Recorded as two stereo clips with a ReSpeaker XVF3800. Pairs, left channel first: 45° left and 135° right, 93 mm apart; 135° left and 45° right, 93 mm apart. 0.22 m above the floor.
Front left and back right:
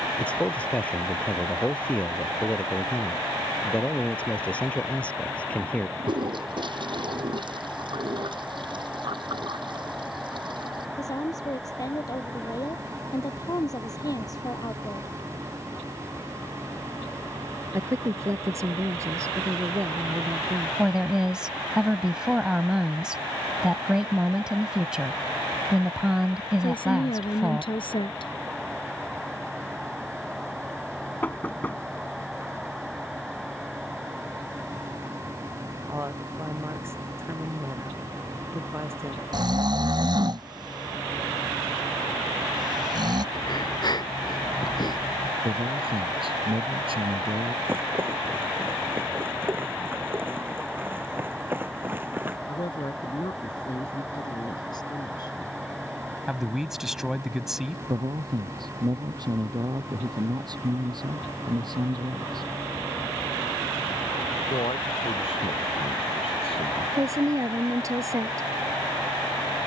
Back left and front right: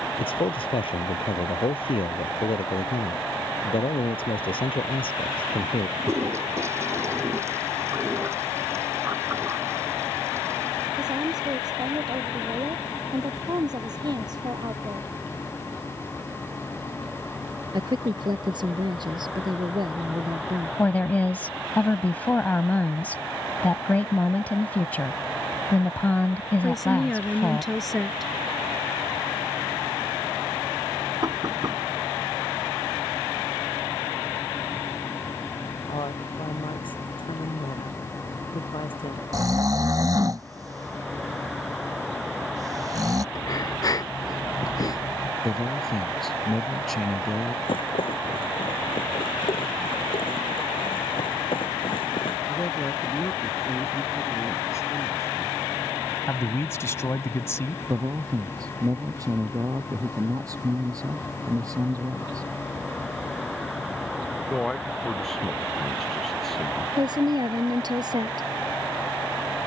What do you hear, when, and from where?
0.2 s a man speaking: 120° left
6.0 s a toilet flushing: 105° right
11.0 s a woman speaking: 5° right
17.7 s a woman speaking: 80° right
20.8 s a woman speaking: 165° left
26.6 s a woman speaking: 45° left
31.2 s knocking: 20° right
35.9 s a woman speaking: 165° left
39.3 s snoring: 95° right
43.4 s breathing: 85° left
45.4 s a man speaking: 140° right
47.6 s a rattle: 155° left
52.5 s a woman speaking: 80° left
56.3 s a man speaking: 145° left
57.9 s a man speaking: 95° right
64.5 s a man speaking: 50° left
67.0 s a woman speaking: 85° right